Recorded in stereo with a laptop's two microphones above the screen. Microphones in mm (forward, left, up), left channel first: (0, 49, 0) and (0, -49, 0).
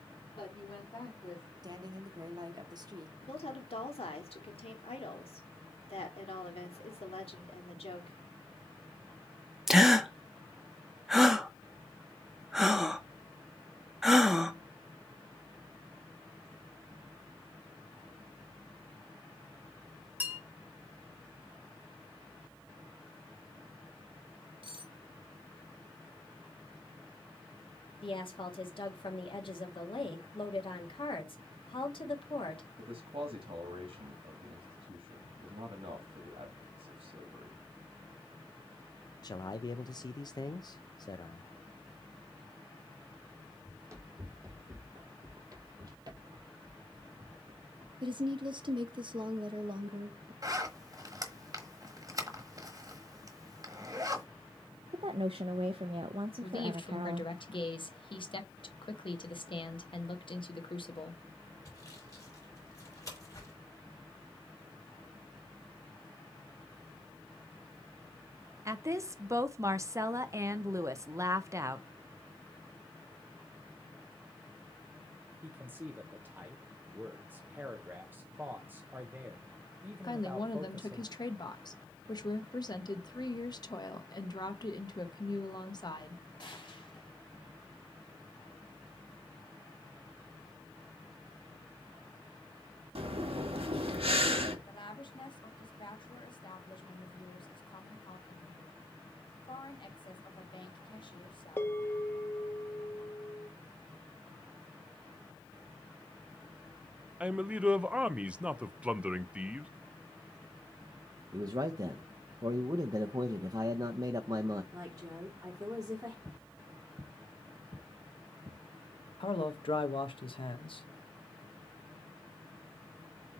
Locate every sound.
0.3 s a woman speaking: 55° left (ahead or behind), 3.5 m
1.6 s a woman speaking: 45° right (ahead or behind), 1.0 m
3.2 s a woman speaking: 85° left, 2.0 m
9.7 s a gasp: 5° right (ahead or behind), 0.6 m
20.2 s a bell: 20° right (ahead or behind), 2 m
24.6 s cutlery clinking: 65° right (ahead or behind), 1.2 m
28.0 s a woman speaking: 60° left (ahead or behind), 1.7 m
32.8 s a man speaking: 70° right (ahead or behind), 1.7 m
39.2 s a man speaking: 45° left (ahead or behind), 0.5 m
43.6 s running footsteps: 30° right (ahead or behind), 2.5 m; by 47.9 s 50° right (ahead or behind), 1.4 m
48.0 s a woman speaking: 55° right (ahead or behind), 0.8 m
50.4 s a zipper: 35° right (ahead or behind), 1.2 m
54.9 s a woman speaking: 70° right (ahead or behind), 0.5 m
56.4 s a woman speaking: 60° left (ahead or behind), 1.1 m
61.6 s sawing: 35° left (ahead or behind), 3.5 m
68.7 s a woman speaking: 30° right (ahead or behind), 0.8 m
75.4 s a man speaking: 20° right (ahead or behind), 0.8 m
80.0 s a woman speaking: 45° left (ahead or behind), 0.9 m
86.4 s a gunshot: 55° left (ahead or behind), 2.5 m
93.0 s breathing: 80° right, 1.4 m
94.7 s a woman speaking: 55° left (ahead or behind), 1.3 m
101.6 s a bell: 25° left (ahead or behind), 0.7 m
107.2 s a man speaking: 15° right (ahead or behind), 0.5 m
111.3 s a man speaking: 45° right (ahead or behind), 0.5 m
114.7 s a woman speaking: 35° right (ahead or behind), 2.5 m
116.2 s footsteps: 10° right (ahead or behind), 1.6 m; by 118.6 s 50° right (ahead or behind), 2.5 m
119.2 s a man speaking: 60° left (ahead or behind), 0.8 m